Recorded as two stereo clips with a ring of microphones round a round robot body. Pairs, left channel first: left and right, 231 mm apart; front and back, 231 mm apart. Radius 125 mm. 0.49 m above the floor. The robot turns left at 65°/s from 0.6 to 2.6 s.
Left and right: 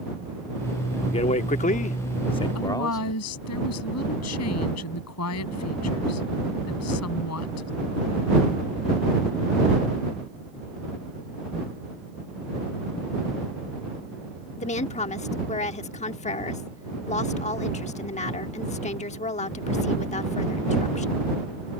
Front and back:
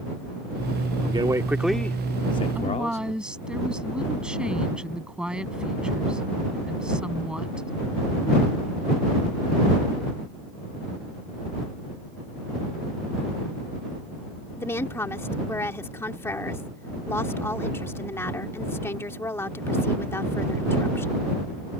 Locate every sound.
1.0 s a man speaking: 135° left; by 3.0 s 30° left
2.5 s a woman speaking: 95° left
14.6 s a woman speaking: 70° left